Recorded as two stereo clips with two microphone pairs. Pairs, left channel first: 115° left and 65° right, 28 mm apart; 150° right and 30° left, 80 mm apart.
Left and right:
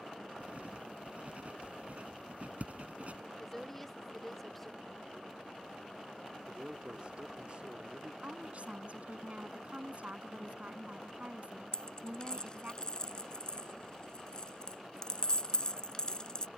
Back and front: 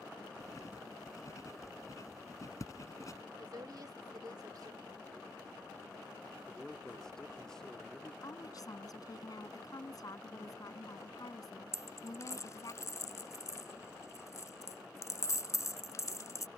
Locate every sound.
0.4 s writing: 100° right
3.4 s a woman speaking: 30° left
6.5 s a man speaking: 70° right
8.2 s a woman speaking: 110° right
11.7 s a dropped coin: 170° left